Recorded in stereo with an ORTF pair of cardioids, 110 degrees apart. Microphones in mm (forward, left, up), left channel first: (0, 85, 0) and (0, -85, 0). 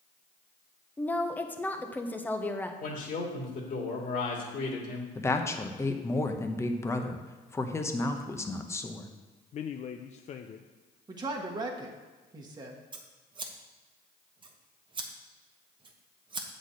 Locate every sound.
1.0 s a woman speaking: 10° left, 0.9 m
2.8 s a man speaking: 50° left, 2 m
5.2 s a woman speaking: 15° left, 0.9 m
9.5 s a man speaking: 40° left, 0.5 m
11.1 s a man speaking: 25° right, 1.4 m
12.9 s scissors: 30° right, 1.2 m